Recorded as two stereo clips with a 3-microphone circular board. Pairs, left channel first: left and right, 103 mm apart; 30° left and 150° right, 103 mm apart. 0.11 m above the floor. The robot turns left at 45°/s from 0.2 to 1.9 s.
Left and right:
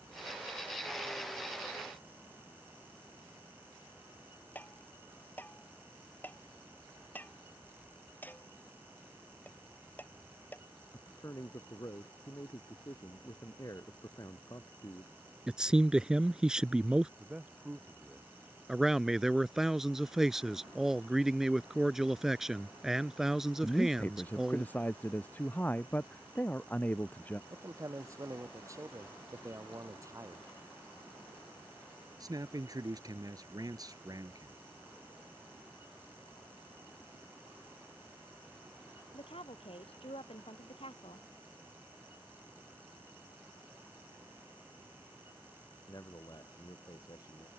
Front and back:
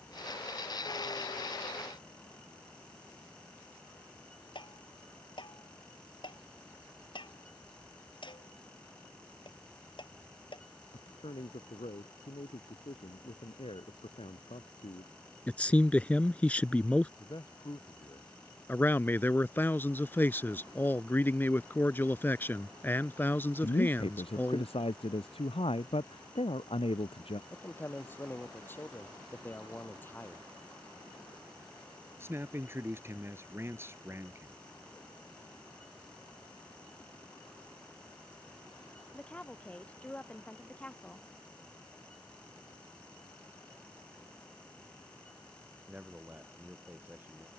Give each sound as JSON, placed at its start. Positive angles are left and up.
{"t": 4.5, "sound": "tapping", "azimuth_deg": 20}
{"t": 10.9, "sound": "a man speaking", "azimuth_deg": 35}
{"t": 15.5, "sound": "a man speaking", "azimuth_deg": -25}
{"t": 17.2, "sound": "a man speaking", "azimuth_deg": -15}
{"t": 18.7, "sound": "a man speaking", "azimuth_deg": -10}
{"t": 23.6, "sound": "a man speaking", "azimuth_deg": 15}
{"t": 27.5, "sound": "a man speaking", "azimuth_deg": -40}
{"t": 32.2, "sound": "a man speaking", "azimuth_deg": -100}
{"t": 39.1, "sound": "a woman speaking", "azimuth_deg": 105}
{"t": 45.9, "sound": "a man speaking", "azimuth_deg": 135}